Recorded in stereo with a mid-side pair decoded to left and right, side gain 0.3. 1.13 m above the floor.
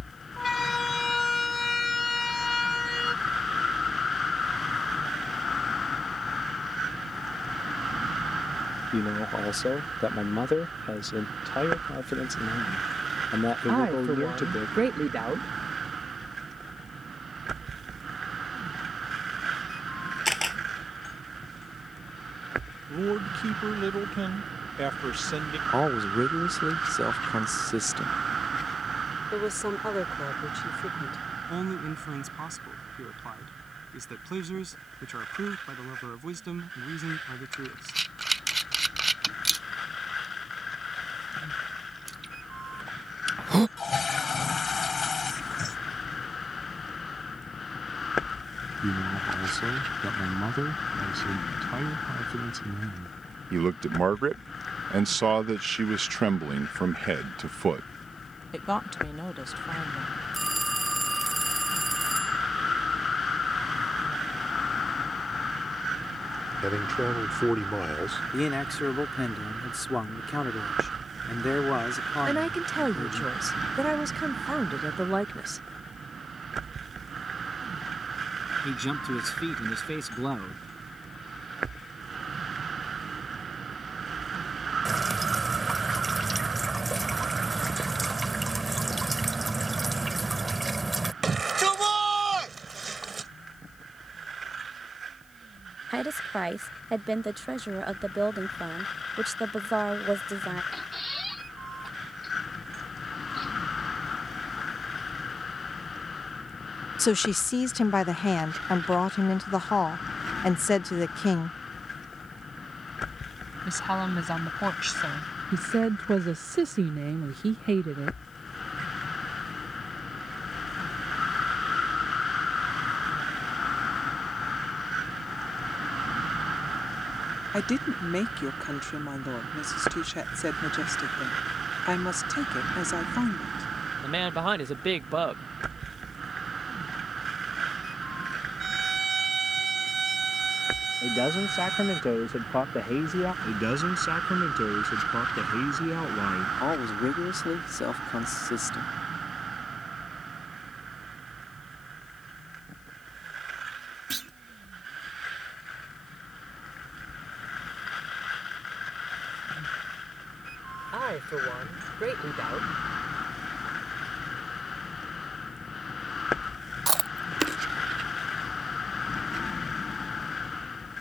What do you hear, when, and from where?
0.4 s a siren: 40° left
8.9 s a man speaking: 40° left
13.7 s a man speaking: 45° right
20.2 s a camera shutter: 20° left
22.9 s a man speaking: 60° right
25.7 s a man speaking: 10° right
29.3 s a woman speaking: straight ahead
31.3 s a man speaking: 55° right
37.5 s breathing: 20° right
43.8 s a toilet flushing: 55° left
48.8 s a man speaking: 10° right
53.5 s a man speaking: 55° right
58.5 s a woman speaking: 15° left
60.3 s a phone ringing: 5° right
66.6 s a man speaking: 5° right
68.3 s a man speaking: 30° left
72.3 s a woman speaking: 15° right
78.6 s a man speaking: straight ahead
84.8 s dripping: 20° right
91.2 s a shout: 40° right
95.9 s a woman speaking: 20° right
100.7 s a squeak: 15° left
107.0 s a woman speaking: 50° left
113.7 s a woman speaking: 5° left
115.5 s a woman speaking: 45° right
127.5 s a woman speaking: 20° left
134.0 s a woman speaking: 55° right
138.6 s a violin: 50° right
141.0 s a man speaking: 25° left
143.4 s a man speaking: 10° right
146.6 s a man speaking: 70° left
154.1 s a clunk: 40° right
160.9 s a man speaking: 55° right
166.9 s chewing: 30° right